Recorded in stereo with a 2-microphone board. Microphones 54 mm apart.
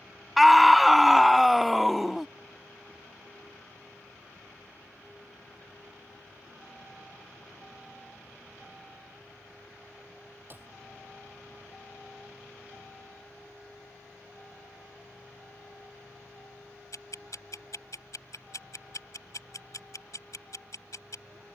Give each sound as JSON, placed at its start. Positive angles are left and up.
{"t": 0.4, "sound": "a scream", "side_deg": 0}
{"t": 10.5, "sound": "a clap", "side_deg": -35}
{"t": 16.9, "sound": "ticking", "side_deg": 70}